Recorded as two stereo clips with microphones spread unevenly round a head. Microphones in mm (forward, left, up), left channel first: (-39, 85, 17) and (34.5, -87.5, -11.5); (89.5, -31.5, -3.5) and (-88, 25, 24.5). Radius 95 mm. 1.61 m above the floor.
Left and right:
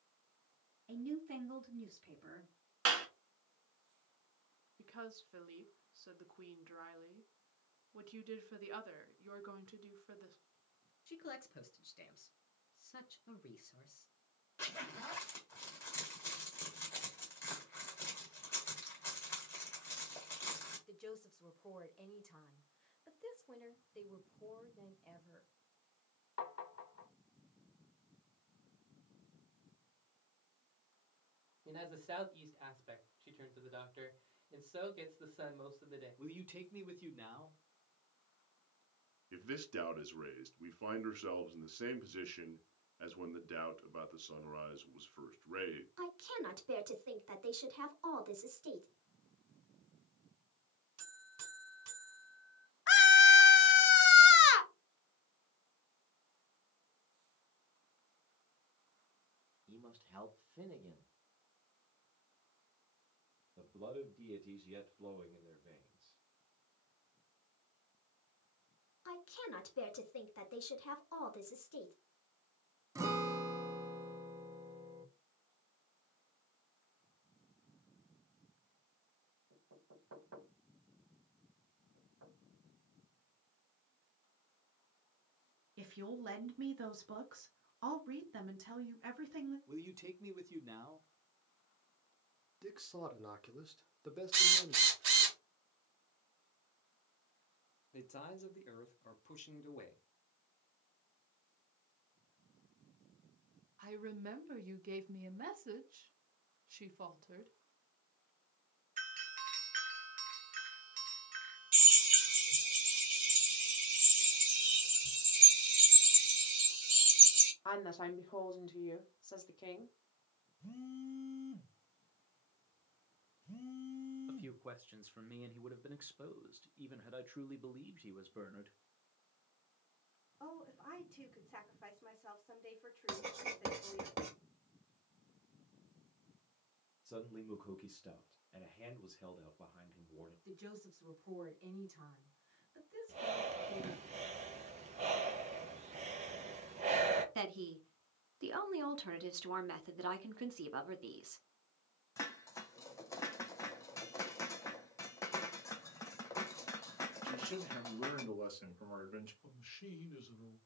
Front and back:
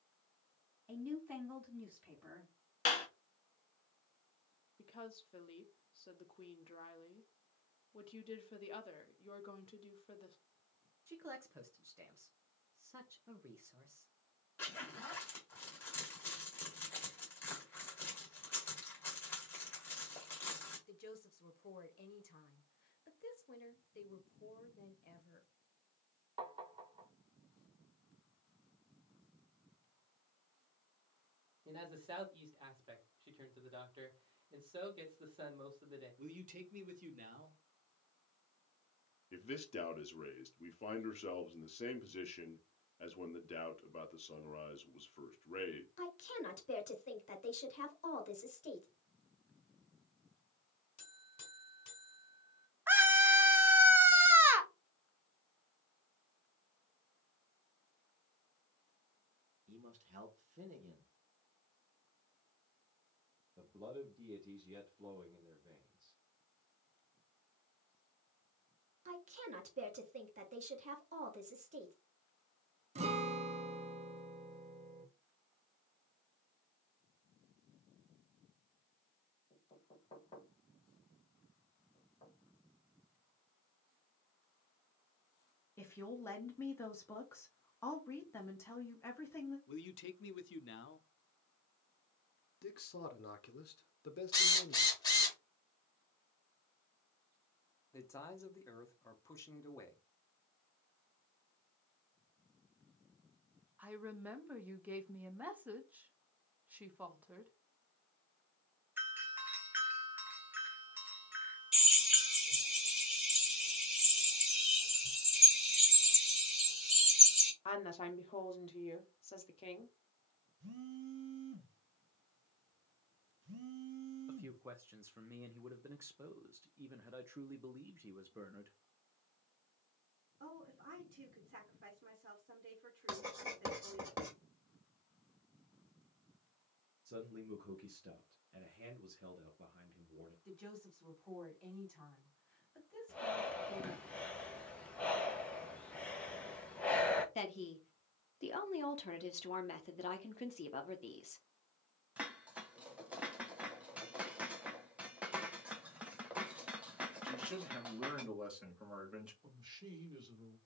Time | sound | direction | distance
0.9 | a woman speaking | 120° right | 2 m
2.9 | a clap | 75° right | 1.9 m
4.8 | a woman speaking | 80° right | 0.9 m
11.1 | a man speaking | 95° left | 0.8 m
14.6 | a zipper | 65° left | 1.4 m
20.9 | a woman speaking | 25° left | 1.0 m
26.4 | tapping | 95° left | 0.5 m
31.6 | a man speaking | 135° right | 1.9 m
36.2 | a man speaking | 150° right | 1.3 m
39.3 | a man speaking | 75° right | 1.0 m
46.0 | a woman speaking | 70° right | 1.3 m
51.0 | a buzzer | 80° right | 2.5 m
52.9 | a scream | 85° left | 0.8 m
59.7 | a man speaking | 155° right | 1.0 m
63.6 | a man speaking | 130° right | 1.2 m
69.0 | a woman speaking | 110° left | 1.5 m
73.0 | a guitar | 145° right | 0.6 m
79.5 | knocking | 85° right | 2 m
85.8 | a woman speaking | 95° right | 1.0 m
89.7 | a man speaking | 5° left | 0.6 m
92.6 | a man speaking | 25° left | 0.8 m
94.3 | a drill | 85° right | 1.8 m
97.9 | a man speaking | 60° left | 0.9 m
103.8 | a woman speaking | 115° right | 0.8 m
109.0 | a doorbell | 115° right | 0.9 m
111.7 | a drill | 115° right | 2.5 m
117.7 | a woman speaking | 45° left | 0.9 m
120.6 | a phone buzzing | 170° right | 0.9 m
124.3 | a man speaking | 155° right | 0.6 m
130.4 | a woman speaking | 155° right | 1.5 m
133.1 | writing | 125° right | 2.5 m
137.1 | a man speaking | 155° right | 0.8 m
140.4 | a woman speaking | 100° right | 2 m
143.1 | breathing | 110° right | 0.7 m
147.3 | a woman speaking | 75° right | 1.0 m
152.2 | dishes clattering | 110° left | 0.6 m
157.2 | a man speaking | 115° right | 1.7 m
159.4 | a man speaking | 95° left | 1.5 m